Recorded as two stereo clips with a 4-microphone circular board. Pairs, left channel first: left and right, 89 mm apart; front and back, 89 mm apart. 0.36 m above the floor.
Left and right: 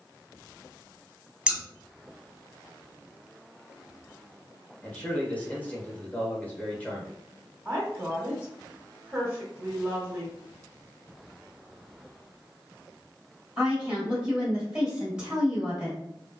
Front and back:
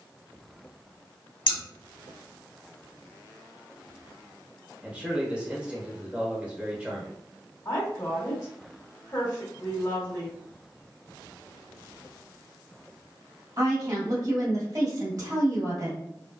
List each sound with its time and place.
1.5 s scissors: 10° right, 0.6 m
4.8 s a man speaking: 130° left, 1.1 m
7.7 s a woman speaking: 40° right, 1.2 m
13.6 s a woman speaking: 165° right, 1.8 m